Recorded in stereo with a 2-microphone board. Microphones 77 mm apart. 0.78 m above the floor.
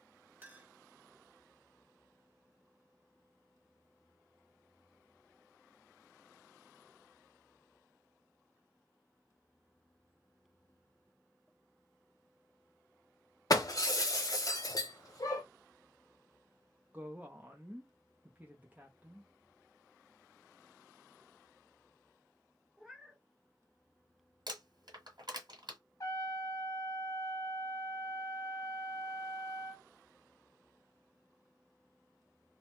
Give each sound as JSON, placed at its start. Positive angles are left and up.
{"t": 0.4, "sound": "a clink", "side_deg": -25, "distance_m": 0.9}
{"t": 13.5, "sound": "breaking glass", "side_deg": 55, "distance_m": 0.8}
{"t": 16.9, "sound": "a woman speaking", "side_deg": -20, "distance_m": 0.6}
{"t": 22.8, "sound": "a cat meowing", "side_deg": -5, "distance_m": 0.7}
{"t": 24.5, "sound": "crumpling", "side_deg": -70, "distance_m": 1.6}
{"t": 26.0, "sound": "a trumpet", "side_deg": 45, "distance_m": 0.9}